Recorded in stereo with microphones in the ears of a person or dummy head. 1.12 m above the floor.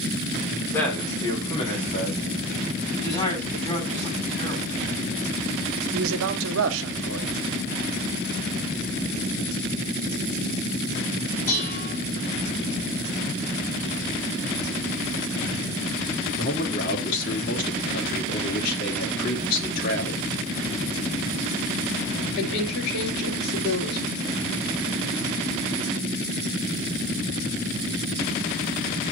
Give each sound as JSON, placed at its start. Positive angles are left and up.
{"t": 0.7, "sound": "a man speaking", "side_deg": 15, "distance_m": 3.5}
{"t": 3.0, "sound": "a man speaking", "side_deg": 20, "distance_m": 7.5}
{"t": 5.9, "sound": "a man speaking", "side_deg": -80, "distance_m": 1.0}
{"t": 11.5, "sound": "dishes clattering", "side_deg": 45, "distance_m": 4.0}
{"t": 16.4, "sound": "a man speaking", "side_deg": 45, "distance_m": 2.5}
{"t": 22.4, "sound": "a woman speaking", "side_deg": 40, "distance_m": 3.0}